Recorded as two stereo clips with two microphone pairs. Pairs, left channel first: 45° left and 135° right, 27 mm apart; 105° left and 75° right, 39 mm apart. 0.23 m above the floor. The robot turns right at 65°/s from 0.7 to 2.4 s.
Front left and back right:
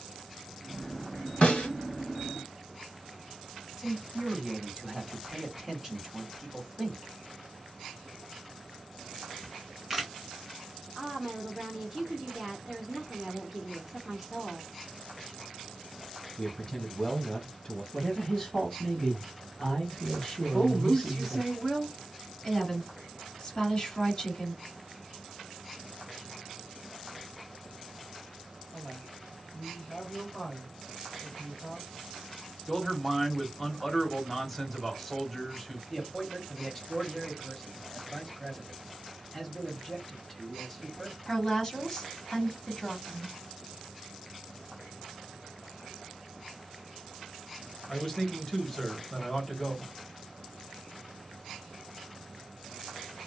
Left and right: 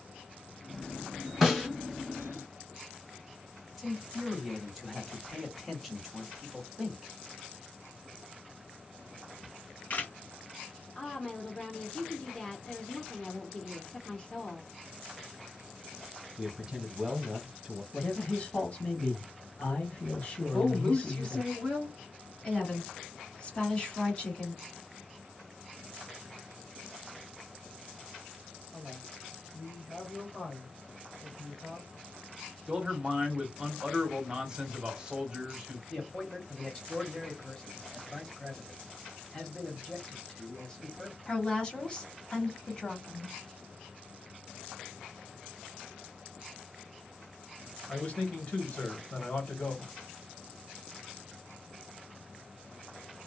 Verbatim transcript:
It's infuriating to have to pay attention to what people think. Ah, my little brownie, if you can do that, there is nothing I won't give you except my soul. We have pretended well enough to what... Whatever his faults may be, I feel sure... Oh, Moose, you say Will? Eleven. Spanish fried chicken. Alright. We have your fire. Can you talk? Filled her mind with unutterable nonsense about soldiers who... The appointment of the extraordinary person as vice president has been objected to as super... Her Lazarus and the drachma. I was thinking too, sir, that I ought to go.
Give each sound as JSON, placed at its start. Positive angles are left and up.
{"t": 1.4, "sound": "a snare drum", "azimuth_deg": 25, "distance_m": 1.8}
{"t": 3.8, "sound": "a man speaking", "azimuth_deg": -155, "distance_m": 1.4}
{"t": 9.4, "sound": "a camera shutter", "azimuth_deg": 140, "distance_m": 1.0}
{"t": 10.9, "sound": "a woman speaking", "azimuth_deg": 145, "distance_m": 1.6}
{"t": 16.4, "sound": "a man speaking", "azimuth_deg": -15, "distance_m": 1.3}
{"t": 17.9, "sound": "a man speaking", "azimuth_deg": 115, "distance_m": 1.6}
{"t": 20.4, "sound": "a woman speaking", "azimuth_deg": 130, "distance_m": 1.6}
{"t": 22.4, "sound": "a woman speaking", "azimuth_deg": 80, "distance_m": 2.0}
{"t": 28.7, "sound": "a man speaking", "azimuth_deg": 40, "distance_m": 1.1}
{"t": 32.7, "sound": "a man speaking", "azimuth_deg": -40, "distance_m": 1.0}
{"t": 35.9, "sound": "a man speaking", "azimuth_deg": 100, "distance_m": 1.1}
{"t": 41.3, "sound": "a woman speaking", "azimuth_deg": 100, "distance_m": 1.2}
{"t": 47.9, "sound": "a man speaking", "azimuth_deg": 100, "distance_m": 1.1}